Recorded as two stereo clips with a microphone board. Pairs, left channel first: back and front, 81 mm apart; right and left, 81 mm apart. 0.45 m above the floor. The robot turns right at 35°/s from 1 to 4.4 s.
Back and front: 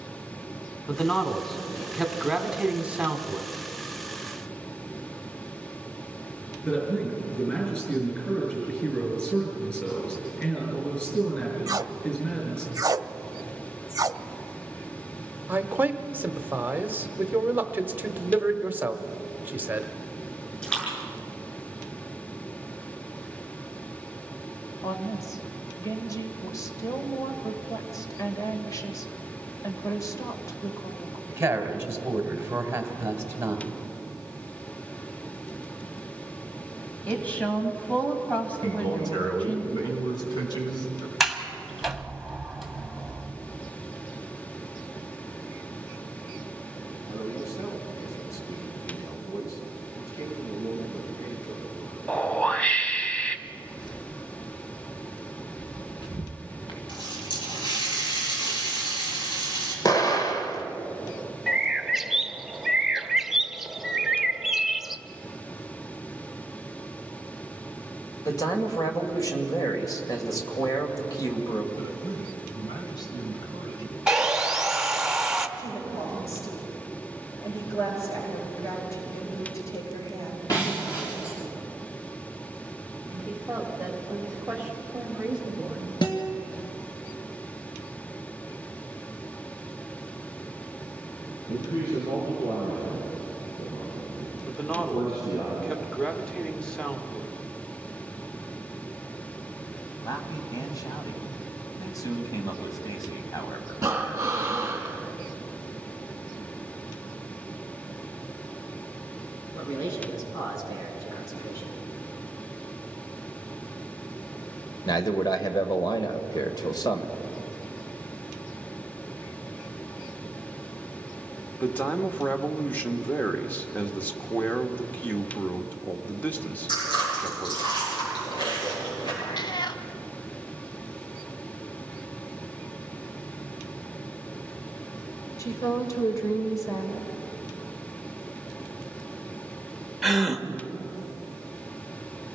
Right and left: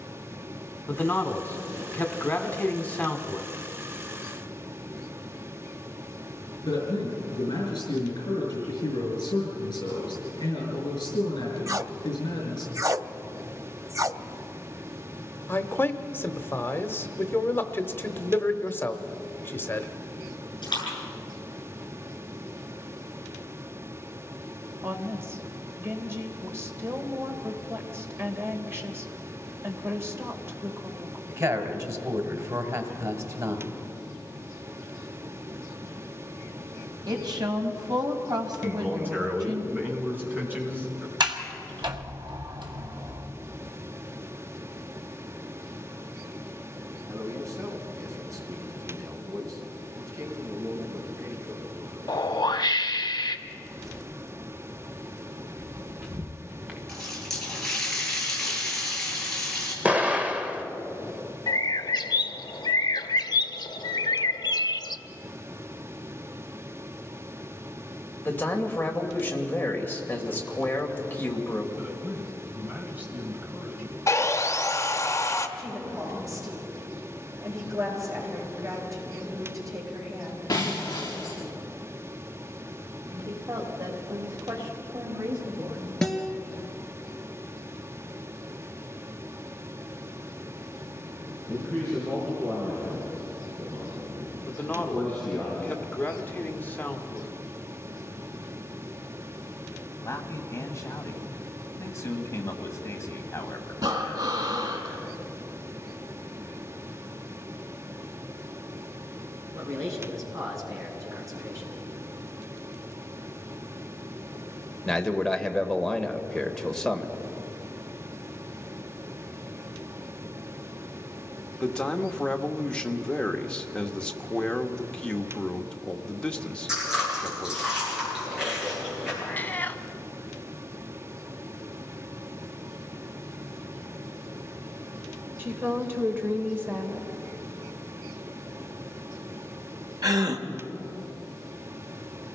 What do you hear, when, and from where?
0.9 s a man speaking: 120° right, 1.5 m; by 3.5 s 30° right, 1.5 m
6.6 s a man speaking: 105° right, 7 m
11.7 s tape being pulled: 45° left, 0.5 m
15.5 s a man speaking: 50° right, 1.0 m
20.6 s a splash: 110° right, 7 m
24.8 s a woman speaking: 140° left, 1.7 m
31.3 s a woman speaking: 60° left, 2 m
37.1 s a woman speaking: 110° left, 2.5 m
38.6 s a man speaking: 155° left, 4.5 m
41.2 s a sliding door: 90° left, 1.8 m
47.1 s a man speaking: 135° left, 4 m
52.1 s a whoosh: 105° right, 0.8 m
53.5 s footsteps: 165° right, 1.2 m; by 56.8 s 160° left, 3 m
56.9 s a running tap: 170° right, 4.5 m
59.9 s an explosion: 155° left, 1.5 m
61.5 s a bird: 85° right, 0.6 m
68.2 s a man speaking: 155° right, 2.5 m
71.7 s a man speaking: 155° left, 2.5 m
74.1 s sawing: 80° right, 1.1 m
75.6 s a woman speaking: 135° left, 9.5 m
80.5 s breaking glass: 135° right, 6.5 m
83.1 s a woman speaking: 80° left, 2 m
86.0 s a guitar: 170° right, 2 m
91.5 s a man speaking: 175° right, 6.5 m
94.5 s a man speaking: 120° right, 1.4 m
100.0 s a man speaking: 140° right, 2 m
103.8 s breathing: 60° left, 3 m
109.5 s a man speaking: 135° left, 5.5 m
114.8 s a man speaking: 170° right, 1.3 m
121.6 s a man speaking: 150° right, 1.1 m
126.7 s chewing: 170° left, 9 m
129.2 s a cat meowing: 155° right, 0.9 m
135.4 s a woman speaking: 145° left, 1.9 m
140.0 s a gasp: 85° left, 1.1 m